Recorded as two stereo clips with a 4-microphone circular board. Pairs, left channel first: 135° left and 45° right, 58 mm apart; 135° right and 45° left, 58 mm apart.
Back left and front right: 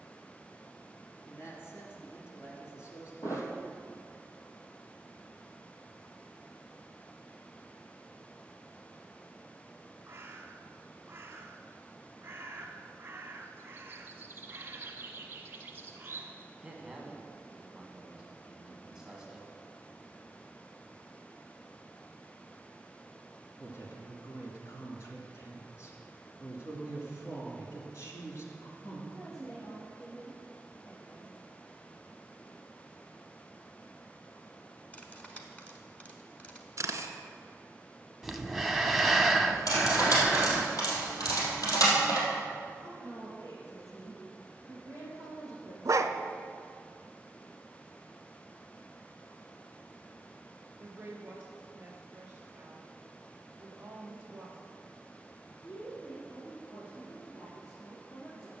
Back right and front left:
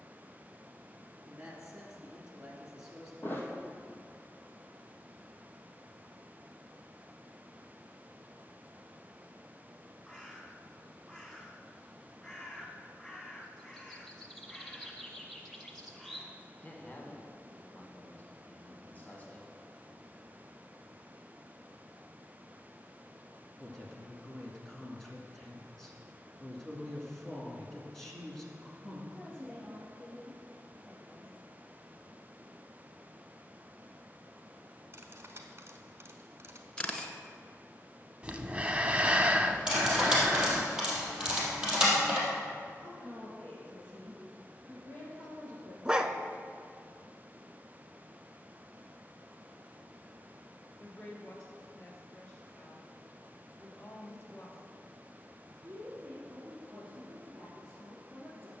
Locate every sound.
1.3 s a man speaking: 120° left, 2.0 m
3.2 s a thud: 170° left, 1.9 m
10.1 s a bird: 60° right, 1.3 m
16.6 s a man speaking: 115° right, 1.6 m
23.6 s a woman speaking: 140° left, 2 m
29.1 s a woman speaking: 135° left, 4 m
34.9 s cutlery clinking: 75° left, 1.1 m
36.8 s a camera shutter: 70° right, 1.0 m
38.2 s breathing: 40° left, 0.6 m
39.7 s cutlery clinking: 120° left, 3.5 m
42.8 s a woman speaking: 165° left, 4.5 m
45.9 s a dog barking: 35° right, 0.5 m
50.8 s a woman speaking: 105° right, 1.4 m
55.6 s a woman speaking: 125° left, 3.5 m